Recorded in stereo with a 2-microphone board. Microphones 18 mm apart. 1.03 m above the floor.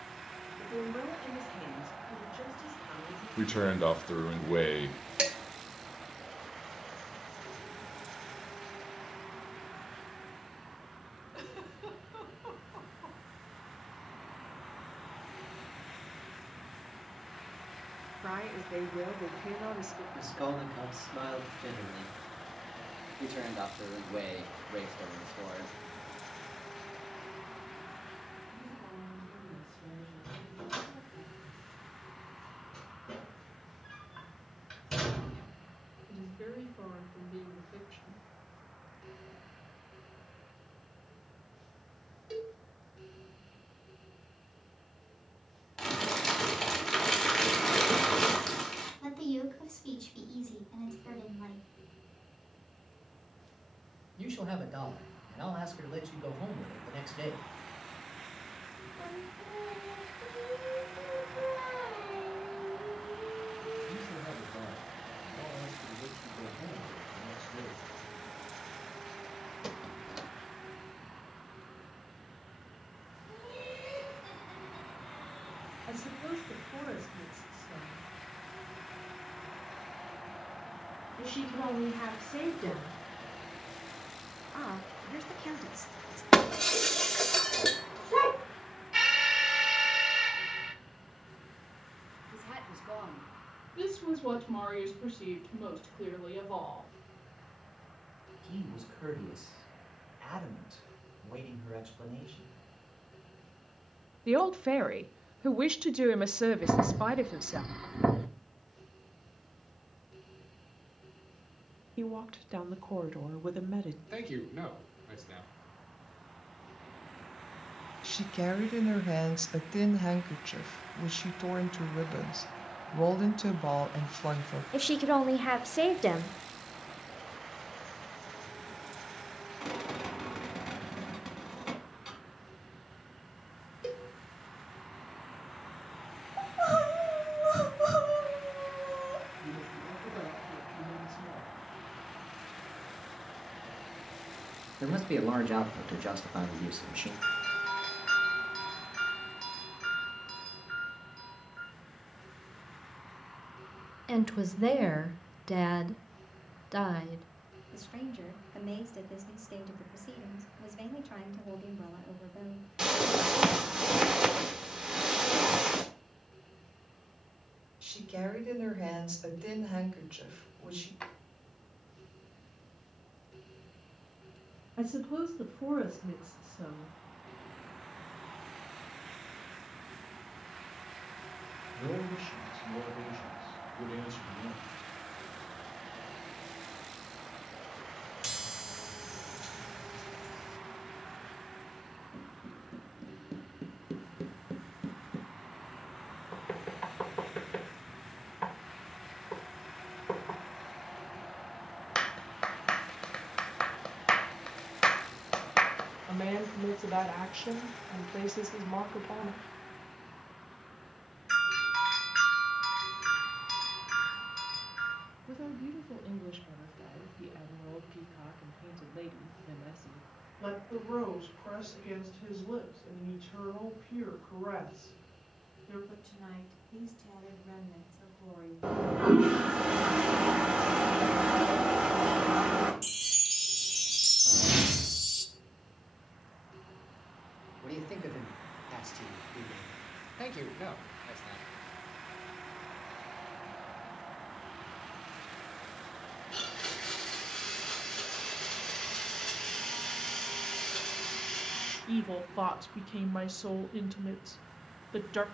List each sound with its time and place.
0.6 s a woman speaking: 40° right (ahead or behind), 2 m; by 3.3 s 25° right (ahead or behind), 3.5 m
3.4 s a man speaking: 45° left (ahead or behind), 0.7 m
5.2 s dishes clattering: 75° right (ahead or behind), 1.9 m
11.3 s a giggle: 30° right (ahead or behind), 1.3 m
18.2 s a woman speaking: 40° right (ahead or behind), 1.0 m
20.1 s a man speaking: 20° right (ahead or behind), 2.5 m
23.2 s a man speaking: 75° right (ahead or behind), 1.7 m
28.5 s a woman speaking: 30° left (ahead or behind), 3.5 m
30.2 s a dog barking: 10° left (ahead or behind), 5 m
36.1 s a woman speaking: centre (ahead or behind), 5 m
42.3 s a cowbell: 40° right (ahead or behind), 3 m
45.8 s crumpling: 15° left (ahead or behind), 2.5 m
49.0 s a woman speaking: 30° left (ahead or behind), 4.5 m
54.2 s a man speaking: 40° right (ahead or behind), 3 m
59.0 s singing: 5° right (ahead or behind), 1.3 m
63.9 s a man speaking: 30° left (ahead or behind), 6 m
69.6 s a squeak: 25° right (ahead or behind), 0.9 m
73.2 s laughter: 10° left (ahead or behind), 5.5 m
75.9 s a woman speaking: 5° right (ahead or behind), 3.5 m
81.2 s a woman speaking: 40° left (ahead or behind), 2 m
84.5 s a woman speaking: 20° left (ahead or behind), 0.9 m
86.3 s breaking glass: 20° left (ahead or behind), 0.8 m
88.9 s an alarm: 35° right (ahead or behind), 1.2 m
92.3 s a woman speaking: 65° right (ahead or behind), 2 m
93.8 s a woman speaking: 40° left (ahead or behind), 3 m
98.4 s a man speaking: 40° right (ahead or behind), 2 m
104.3 s a man speaking: 55° right (ahead or behind), 0.5 m
106.6 s a crack: 45° right (ahead or behind), 0.9 m
112.0 s a woman speaking: 45° right (ahead or behind), 0.7 m
114.1 s a man speaking: 50° right (ahead or behind), 2 m
118.0 s a woman speaking: 25° left (ahead or behind), 0.7 m
124.7 s a woman speaking: 5° left (ahead or behind), 0.5 m
129.6 s a rattle: 15° right (ahead or behind), 1.6 m
133.8 s a cowbell: 35° right (ahead or behind), 2 m
136.4 s crying: 5° right (ahead or behind), 4.5 m
139.4 s a man speaking: 30° left (ahead or behind), 5 m
144.8 s a man speaking: 65° right (ahead or behind), 1.4 m
147.2 s a doorbell: 15° left (ahead or behind), 2 m
154.1 s a woman speaking: centre (ahead or behind), 0.7 m
157.7 s a woman speaking: 5° right (ahead or behind), 1.7 m
162.8 s a whoosh: 50° right (ahead or behind), 1.9 m
167.8 s a woman speaking: 75° right (ahead or behind), 4 m
171.0 s a drawer: 45° left (ahead or behind), 1.5 m
174.8 s a woman speaking: 65° right (ahead or behind), 1.5 m
181.8 s a man speaking: 15° left (ahead or behind), 3 m
188.2 s a chime: 25° right (ahead or behind), 0.9 m
192.1 s footsteps: 5° right (ahead or behind), 2.0 m; by 195.3 s 15° right (ahead or behind), 1.9 m
196.3 s knocking: 55° left (ahead or behind), 0.7 m
201.9 s a clap: 40° left (ahead or behind), 0.5 m
206.1 s a woman speaking: 30° right (ahead or behind), 1.6 m
211.3 s a doorbell: 5° left (ahead or behind), 5 m
215.3 s a woman speaking: 60° right (ahead or behind), 1.5 m
220.4 s a woman speaking: 25° left (ahead or behind), 4 m
225.9 s a woman speaking: 20° left (ahead or behind), 6.5 m
228.6 s a toilet flushing: 80° right, 1.7 m
232.8 s a chime: centre (ahead or behind), 0.9 m
234.2 s a whoosh: 65° right (ahead or behind), 2.5 m
237.6 s a man speaking: 20° left (ahead or behind), 1.9 m
240.2 s a man speaking: 45° left (ahead or behind), 0.9 m
246.3 s a blender: 40° left (ahead or behind), 2.5 m
251.9 s a woman speaking: 5° right (ahead or behind), 0.9 m